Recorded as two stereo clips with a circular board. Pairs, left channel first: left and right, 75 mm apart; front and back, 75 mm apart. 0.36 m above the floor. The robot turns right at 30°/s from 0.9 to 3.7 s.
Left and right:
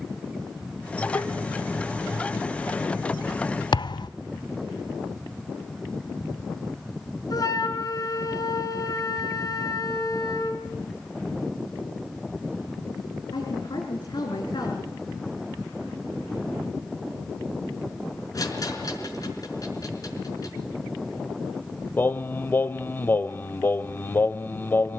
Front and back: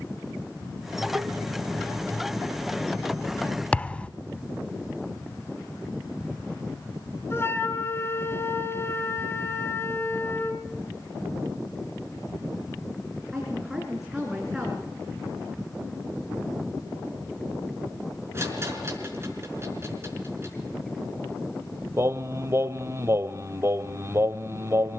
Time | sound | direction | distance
1.1 | tapping | 120° left | 3 m
3.7 | a thud | 75° left | 0.6 m
7.3 | a flute | 60° left | 2.5 m
13.3 | a woman speaking | 95° left | 4 m
18.3 | a rattle | 125° left | 4.5 m
22.0 | singing | 145° left | 0.8 m